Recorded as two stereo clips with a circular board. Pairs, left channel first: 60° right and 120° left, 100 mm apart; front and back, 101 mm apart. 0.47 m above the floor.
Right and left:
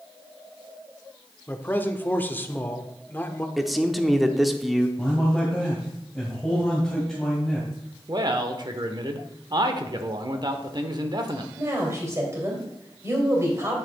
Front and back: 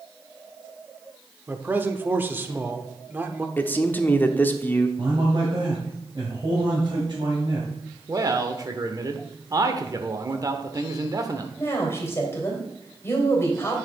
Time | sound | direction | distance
1.5 | a man speaking | 120° right | 0.9 m
3.6 | a man speaking | 25° left | 0.7 m
5.0 | a man speaking | 150° right | 2 m
8.1 | a man speaking | 145° left | 1.0 m
11.6 | a woman speaking | 60° left | 2.5 m